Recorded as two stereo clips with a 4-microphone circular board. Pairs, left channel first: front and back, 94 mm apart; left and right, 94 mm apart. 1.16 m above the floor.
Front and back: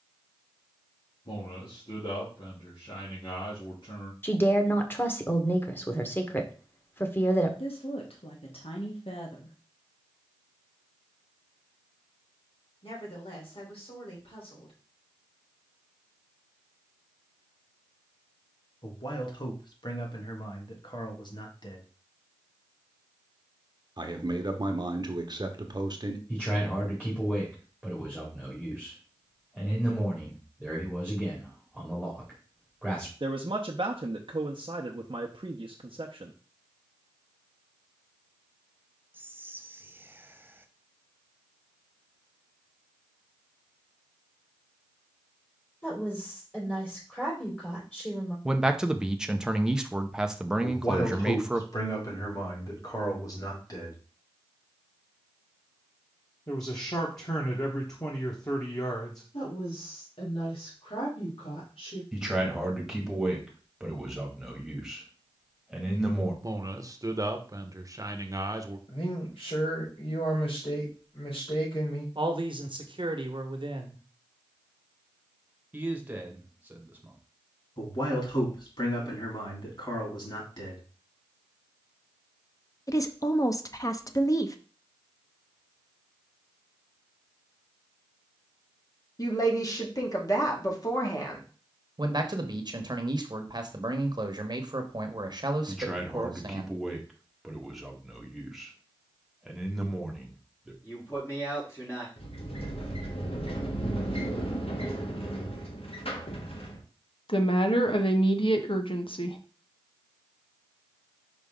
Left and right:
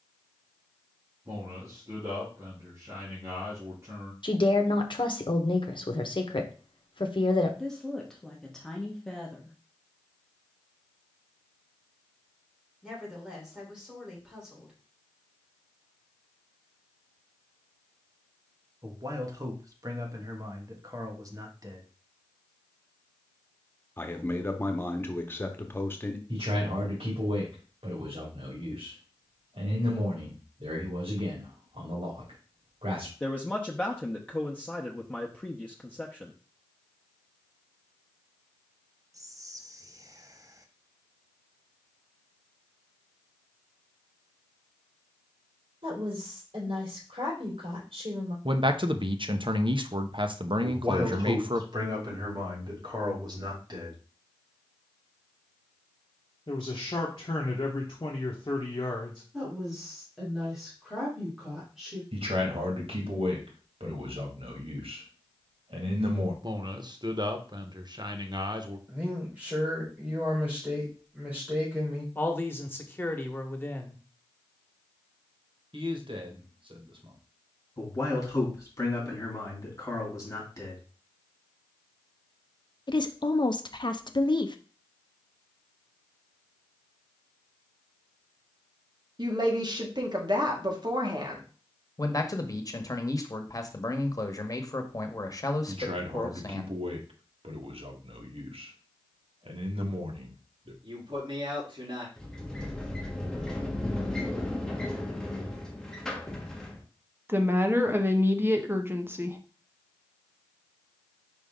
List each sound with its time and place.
1.2 s a man speaking: 35° right, 2.5 m
4.2 s a woman speaking: 65° left, 1.1 m
7.6 s a woman speaking: 5° left, 1.3 m
12.8 s a woman speaking: 10° right, 3.5 m
18.8 s a man speaking: 40° right, 1.5 m
24.0 s a man speaking: 150° left, 1.1 m
26.3 s a man speaking: 85° right, 2.5 m
33.2 s a man speaking: 165° left, 0.7 m
39.1 s whispering: 120° right, 0.8 m
45.8 s a woman speaking: 75° right, 3.5 m
48.5 s a man speaking: 100° right, 0.7 m
50.6 s a man speaking: 50° right, 3 m
56.5 s a man speaking: 50° left, 1.2 m
59.3 s a woman speaking: 5° right, 3 m
62.1 s a man speaking: 95° right, 2.0 m
66.4 s a man speaking: 130° right, 1.0 m
68.9 s a man speaking: 15° right, 4 m
72.2 s a man speaking: 155° left, 1.1 m
75.7 s a man speaking: 110° right, 1.4 m
77.8 s a man speaking: 35° left, 3 m
82.9 s a woman speaking: 50° left, 0.7 m
89.2 s a woman speaking: 50° right, 1.9 m
92.0 s a man speaking: 140° left, 1.0 m
95.7 s a man speaking: 95° right, 1.4 m
100.8 s a man speaking: 60° right, 3.5 m
102.2 s a sliding door: 5° left, 1.3 m
107.3 s a woman speaking: 25° right, 0.9 m